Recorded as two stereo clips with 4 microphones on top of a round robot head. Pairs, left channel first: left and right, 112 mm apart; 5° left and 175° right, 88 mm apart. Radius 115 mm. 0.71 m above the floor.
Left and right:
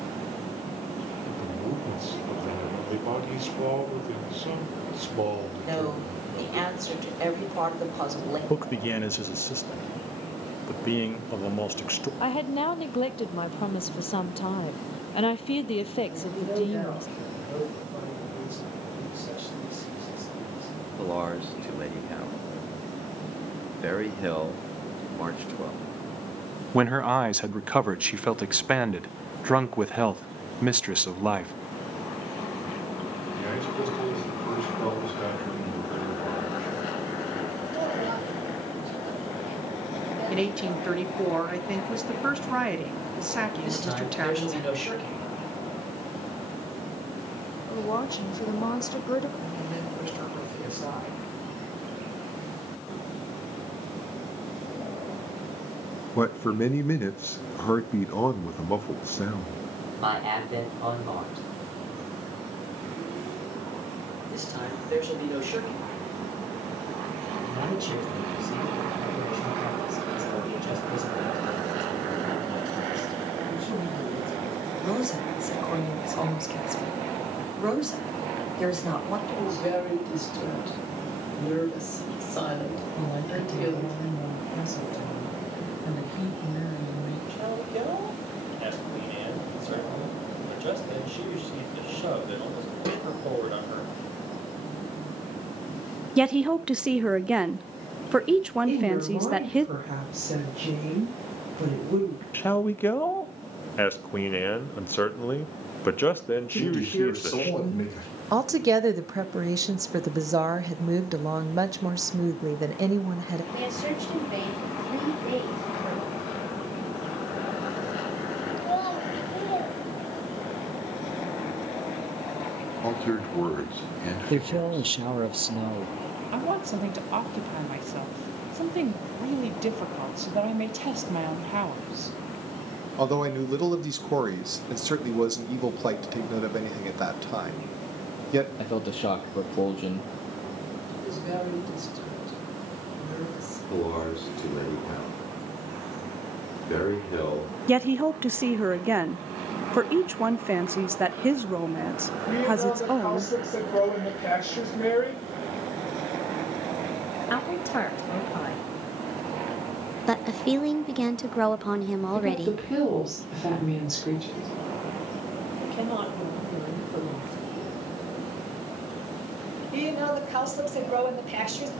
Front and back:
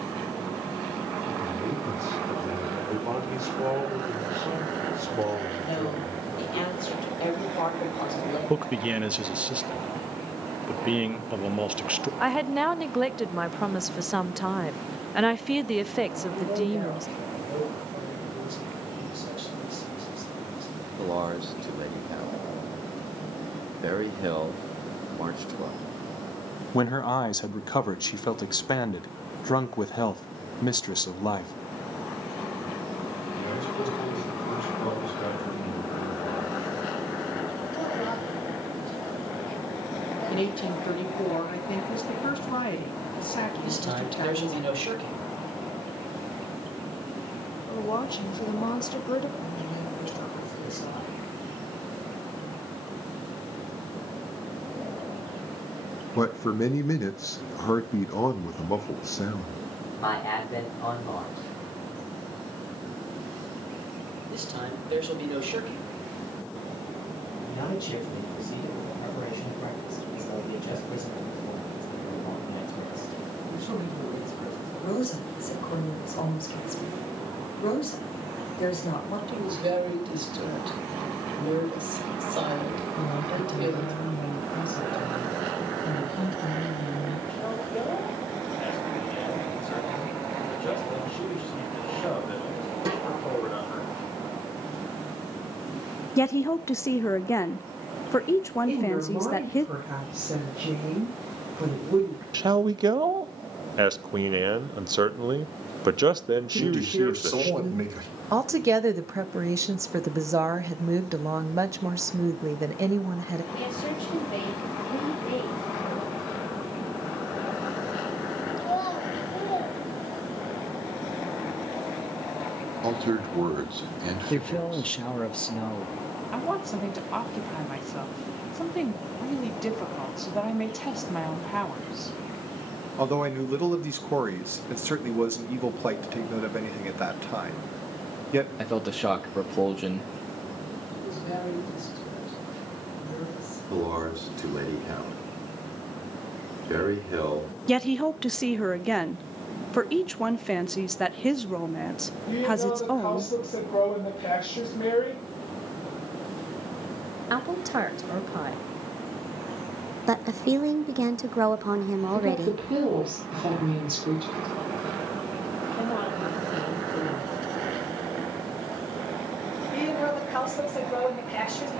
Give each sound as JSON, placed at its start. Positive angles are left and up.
{"t": 1.3, "sound": "a man speaking", "azimuth_deg": -115, "distance_m": 2.0}
{"t": 5.6, "sound": "a woman speaking", "azimuth_deg": -30, "distance_m": 3.5}
{"t": 8.5, "sound": "a man speaking", "azimuth_deg": 125, "distance_m": 0.8}
{"t": 12.2, "sound": "a woman speaking", "azimuth_deg": 95, "distance_m": 0.6}
{"t": 16.1, "sound": "a man speaking", "azimuth_deg": -165, "distance_m": 5.5}
{"t": 21.0, "sound": "a man speaking", "azimuth_deg": -165, "distance_m": 1.2}
{"t": 26.7, "sound": "a man speaking", "azimuth_deg": -15, "distance_m": 0.6}
{"t": 33.4, "sound": "a man speaking", "azimuth_deg": 10, "distance_m": 5.0}
{"t": 37.7, "sound": "a woman speaking", "azimuth_deg": -60, "distance_m": 4.5}
{"t": 40.3, "sound": "a woman speaking", "azimuth_deg": -10, "distance_m": 2.0}
{"t": 43.6, "sound": "a man speaking", "azimuth_deg": 180, "distance_m": 4.0}
{"t": 47.7, "sound": "a woman speaking", "azimuth_deg": 35, "distance_m": 1.2}
{"t": 49.4, "sound": "a woman speaking", "azimuth_deg": -15, "distance_m": 6.5}
{"t": 56.1, "sound": "a man speaking", "azimuth_deg": 30, "distance_m": 0.7}
{"t": 60.0, "sound": "a man speaking", "azimuth_deg": -50, "distance_m": 6.0}
{"t": 64.3, "sound": "a man speaking", "azimuth_deg": -155, "distance_m": 3.0}
{"t": 67.5, "sound": "a man speaking", "azimuth_deg": -40, "distance_m": 7.5}
{"t": 73.5, "sound": "a man speaking", "azimuth_deg": -130, "distance_m": 7.5}
{"t": 74.8, "sound": "a woman speaking", "azimuth_deg": -10, "distance_m": 4.0}
{"t": 79.3, "sound": "a woman speaking", "azimuth_deg": 170, "distance_m": 6.0}
{"t": 83.0, "sound": "a woman speaking", "azimuth_deg": 20, "distance_m": 6.5}
{"t": 87.3, "sound": "a man speaking", "azimuth_deg": -70, "distance_m": 4.5}
{"t": 92.8, "sound": "a snare drum", "azimuth_deg": -145, "distance_m": 7.0}
{"t": 96.2, "sound": "a woman speaking", "azimuth_deg": -15, "distance_m": 0.6}
{"t": 98.7, "sound": "a woman speaking", "azimuth_deg": -120, "distance_m": 3.5}
{"t": 102.3, "sound": "a man speaking", "azimuth_deg": 155, "distance_m": 0.7}
{"t": 106.5, "sound": "a man speaking", "azimuth_deg": 145, "distance_m": 2.5}
{"t": 108.3, "sound": "a woman speaking", "azimuth_deg": -135, "distance_m": 1.0}
{"t": 113.5, "sound": "a woman speaking", "azimuth_deg": -35, "distance_m": 4.0}
{"t": 118.6, "sound": "a child speaking", "azimuth_deg": 45, "distance_m": 3.0}
{"t": 122.8, "sound": "a man speaking", "azimuth_deg": 165, "distance_m": 1.5}
{"t": 124.3, "sound": "a man speaking", "azimuth_deg": -70, "distance_m": 0.8}
{"t": 126.3, "sound": "a woman speaking", "azimuth_deg": -85, "distance_m": 1.5}
{"t": 133.0, "sound": "a man speaking", "azimuth_deg": -125, "distance_m": 1.2}
{"t": 138.6, "sound": "a man speaking", "azimuth_deg": 95, "distance_m": 1.1}
{"t": 140.9, "sound": "a woman speaking", "azimuth_deg": -35, "distance_m": 8.0}
{"t": 143.7, "sound": "a man speaking", "azimuth_deg": 145, "distance_m": 3.0}
{"t": 147.7, "sound": "a woman speaking", "azimuth_deg": -75, "distance_m": 0.7}
{"t": 152.3, "sound": "a woman speaking", "azimuth_deg": 30, "distance_m": 3.5}
{"t": 157.3, "sound": "a woman speaking", "azimuth_deg": 155, "distance_m": 1.5}
{"t": 160.1, "sound": "a woman speaking", "azimuth_deg": 175, "distance_m": 0.7}
{"t": 162.1, "sound": "a woman speaking", "azimuth_deg": -175, "distance_m": 3.0}
{"t": 165.6, "sound": "a woman speaking", "azimuth_deg": -55, "distance_m": 4.5}
{"t": 169.7, "sound": "a woman speaking", "azimuth_deg": -70, "distance_m": 4.0}